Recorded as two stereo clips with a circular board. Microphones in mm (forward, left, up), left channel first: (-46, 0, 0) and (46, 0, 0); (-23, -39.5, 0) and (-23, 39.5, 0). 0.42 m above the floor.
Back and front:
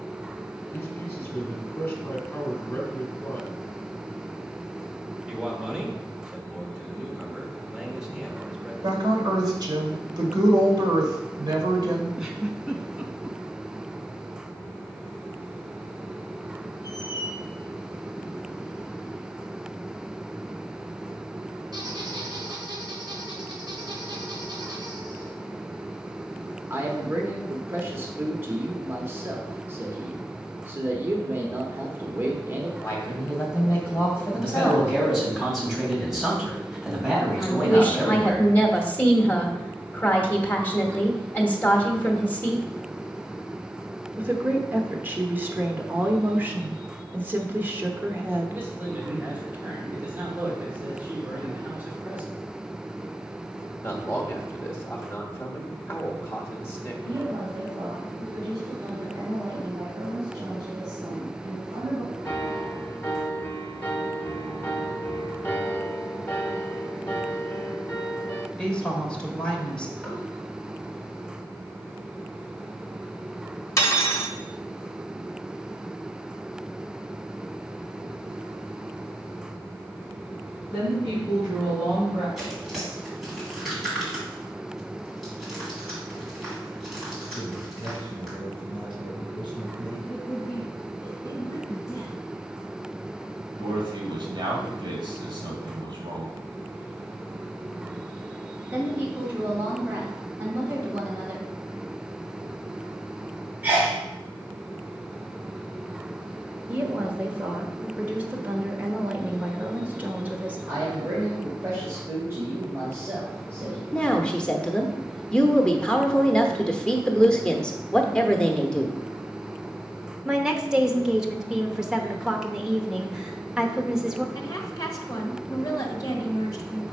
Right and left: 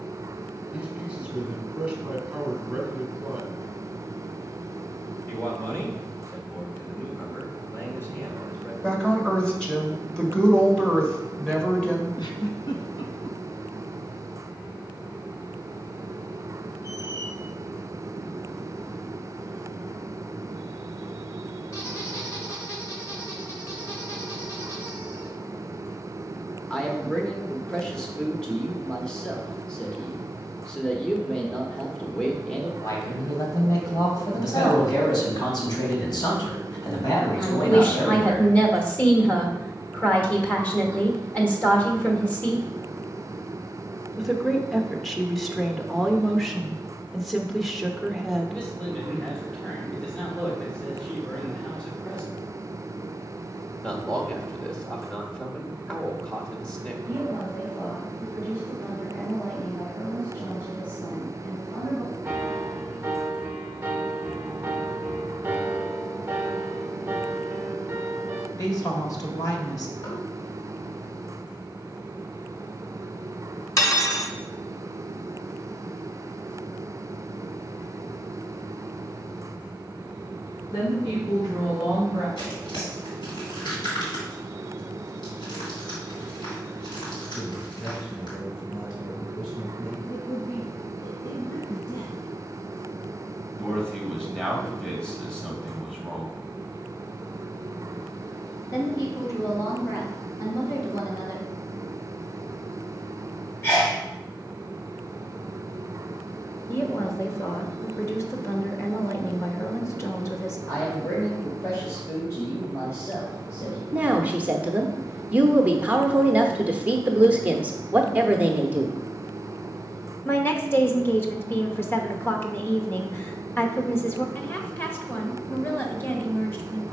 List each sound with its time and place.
0.7 s a man speaking: 145° left, 1.5 m
5.3 s a man speaking: 75° right, 1.2 m
8.8 s a woman speaking: 15° right, 1.7 m
12.2 s a giggle: 80° right, 0.9 m
16.8 s a squeak: 55° right, 1.2 m
21.7 s a squeak: 40° right, 2.5 m
26.7 s a man speaking: 20° right, 0.9 m
32.8 s a man speaking: 120° right, 2 m
34.3 s a man speaking: 85° right, 2.5 m
37.4 s a woman speaking: 140° right, 1.3 m
44.2 s a woman speaking: straight ahead, 0.8 m
48.5 s a man speaking: 35° right, 1.5 m
53.8 s a man speaking: 150° right, 1.2 m
57.0 s a woman speaking: 40° right, 2.5 m
62.2 s a piano: 135° left, 0.8 m
68.6 s a woman speaking: 105° right, 1.6 m
70.0 s knocking: 95° right, 3 m
73.8 s cutlery clinking: 130° right, 1.1 m
80.7 s a woman speaking: 55° right, 3 m
82.4 s tearing paper: 85° right, 3 m
87.3 s a man speaking: 10° right, 2.5 m
90.1 s a woman speaking: 135° right, 1.8 m
93.6 s a man speaking: 10° right, 2 m
98.7 s a woman speaking: 65° right, 2.5 m
103.6 s a sneeze: 55° right, 1.5 m
106.7 s a woman speaking: 65° right, 1.1 m
110.7 s a man speaking: 50° right, 1.9 m
113.9 s a woman speaking: 115° left, 0.9 m
120.2 s a woman speaking: 75° right, 0.8 m
124.3 s a woman speaking: 145° right, 1.3 m